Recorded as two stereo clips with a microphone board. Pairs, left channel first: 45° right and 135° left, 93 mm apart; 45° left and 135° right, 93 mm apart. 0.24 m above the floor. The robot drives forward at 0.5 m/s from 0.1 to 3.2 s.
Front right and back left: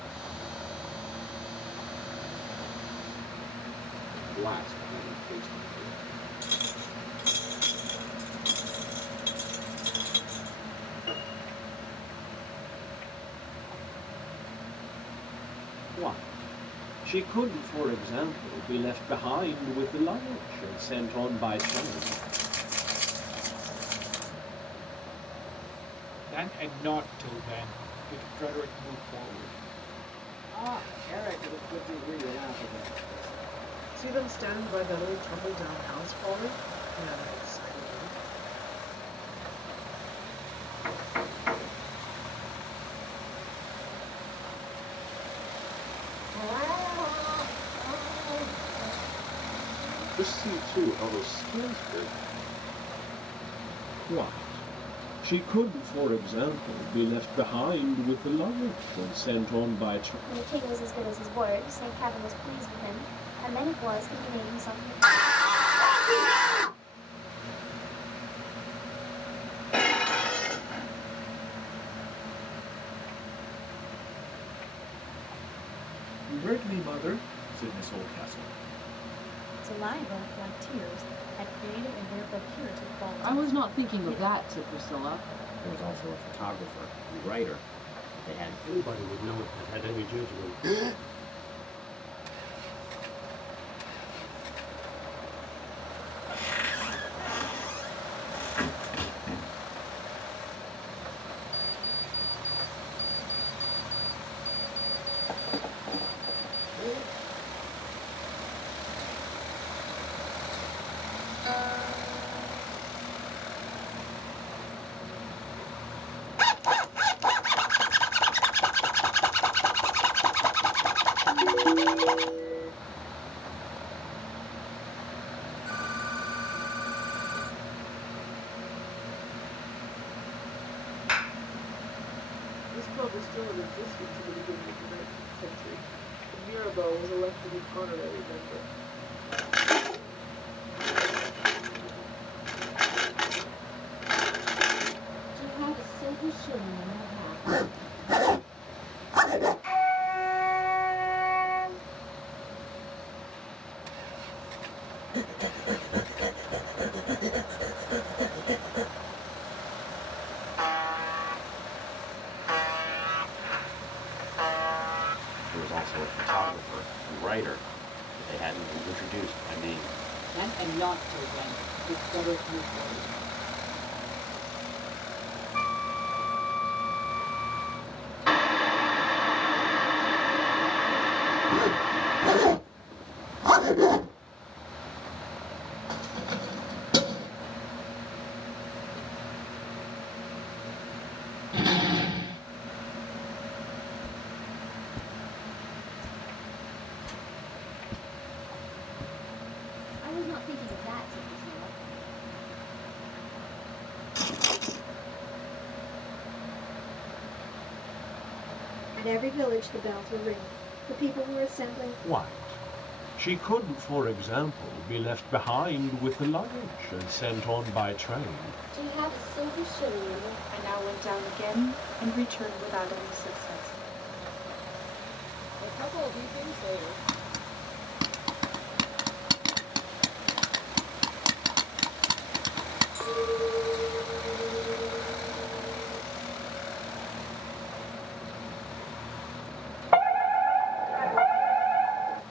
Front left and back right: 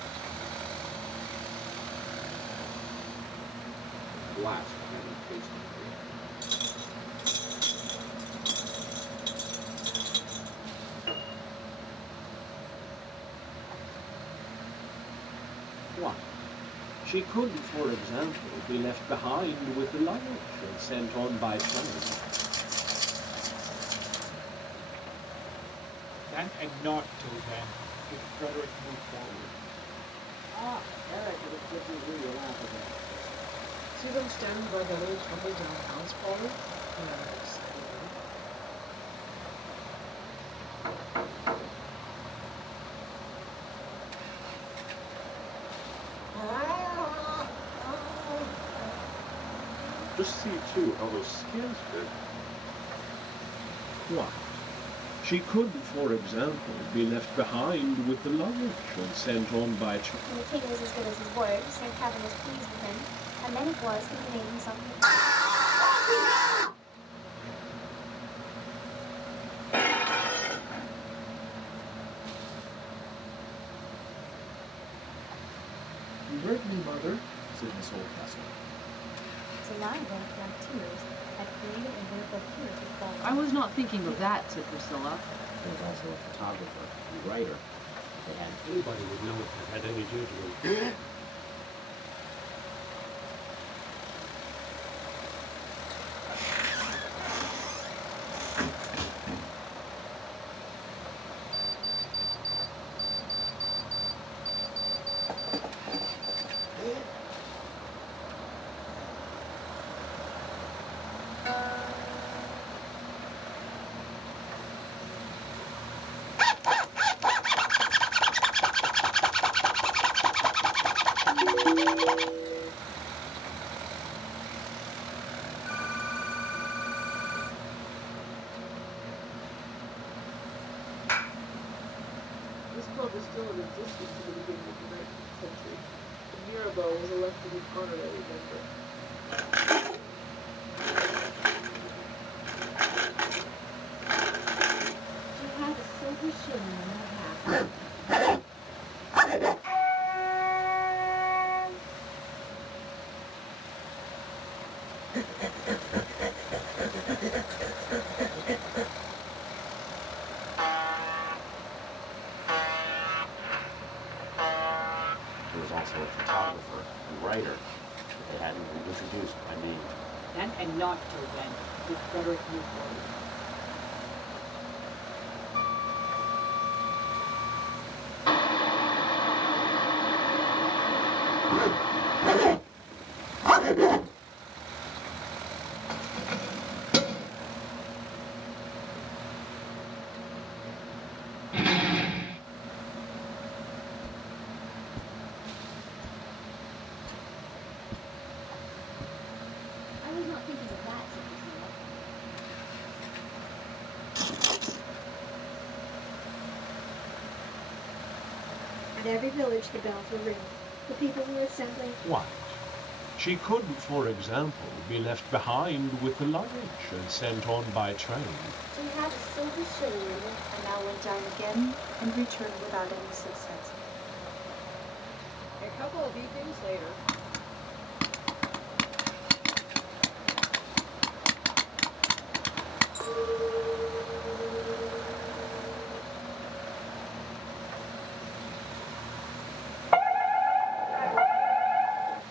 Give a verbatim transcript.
Blast behind the face of the door. What? She could, for example, be left behind with the luggage and sent on by train. Then and not till then did Frederick move forward. Ah, Eric, it is good to hear you laugh again. See them standing by that old tumble-down house, Polly? Yeah, excitedly. The C two almost scares her. What? She could, for example, be left behind with the luggage and sent on by train. The king was as good as his word. Saint Kevin was pleased with him, and then it was that he made himself a You heard me, Mother, said Miss Oldcastle. Saliva, like tears, had created a work of purity quality. I was not thinking of that, said Priscilla. There was also a photographer and writer. If they had anybody would know if it had any judgment. This club was still in existence at the beginning of the nineteenth century, and Mirabeau was elected an honorary member. To have a silver shilling in my hat. There was also a photographer and writer, but they hadn't been introduced by me. Then and not till then did Frederick move forward. I was not thinking of that, said Priscilla. At every village the bells were ringing. The people were assembling. What? She could, for example, be left behind with the luggage and sent on by train. To have a silver shilling in it. And now went down again and returned without any success. A couple of evenings later.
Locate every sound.
4.3 s a man speaking: 165° left, 3.5 m
6.4 s a clink: 165° right, 1.6 m
11.1 s a piano: 165° left, 3.5 m
16.0 s a man speaking: 175° right, 1.3 m
21.6 s crumpling: 165° right, 2 m
26.3 s a man speaking: 170° right, 1.3 m
30.5 s a man speaking: 165° right, 1.3 m
34.0 s a woman speaking: 165° right, 2.5 m
40.8 s knocking: 155° right, 2.0 m
46.3 s crying: 120° left, 1.9 m
50.2 s a man speaking: 160° left, 3 m
54.1 s a man speaking: 135° left, 3.5 m
60.3 s a woman speaking: 150° left, 1.9 m
65.0 s a scream: 150° right, 1.7 m
69.7 s dishes clattering: 15° left, 0.6 m
76.3 s a man speaking: 160° right, 1.9 m
79.6 s a woman speaking: 145° right, 1.1 m
83.2 s a woman speaking: 120° left, 1.6 m
85.6 s a man speaking: 110° right, 1.6 m
88.7 s a man speaking: 150° left, 1.3 m
90.6 s a gasp: 110° left, 0.6 m
96.3 s a cupboard door: 105° right, 1.1 m
101.5 s an alarm clock: 95° right, 0.7 m
106.8 s a gasp: 140° left, 1.9 m
111.5 s a guitar: 160° left, 3.5 m
116.4 s a zipper: 30° right, 0.9 m
121.3 s a ringtone: 165° right, 1.8 m
125.7 s a phone ringing: 150° left, 3.5 m
131.1 s a clap: 70° left, 1.3 m
132.7 s a woman speaking: 175° right, 2.5 m
139.3 s cutlery clinking: 125° right, 0.6 m
145.3 s a woman speaking: 140° left, 3 m
147.4 s a zipper: 150° left, 1.0 m
149.6 s a flute: 15° left, 1.4 m
155.1 s breathing: 155° left, 3.5 m
160.6 s a buzzer: straight behind, 1.2 m
165.5 s a man speaking: 155° right, 1.3 m
170.3 s a man speaking: 160° left, 3 m
175.5 s a flute: 135° right, 2.5 m
178.3 s boiling: 45° left, 0.5 m
181.5 s a zipper: 155° left, 1.0 m
185.9 s keys jangling: 150° left, 1.8 m
191.5 s a door slam: 150° left, 1.3 m
194.0 s a whoosh: 140° right, 0.7 m
200.0 s a woman speaking: 175° right, 2 m
204.2 s scissors: 95° right, 0.8 m
209.0 s a woman speaking: 155° left, 2 m
212.0 s a man speaking: 65° right, 1.0 m
218.7 s a woman speaking: 165° left, 4 m
220.5 s a woman speaking: 165° right, 1.7 m
225.6 s a woman speaking: 155° left, 3.5 m
227.1 s tapping: 115° left, 1.1 m
232.9 s a clink: 170° right, 1.7 m
239.9 s a fire alarm: 155° left, 2.5 m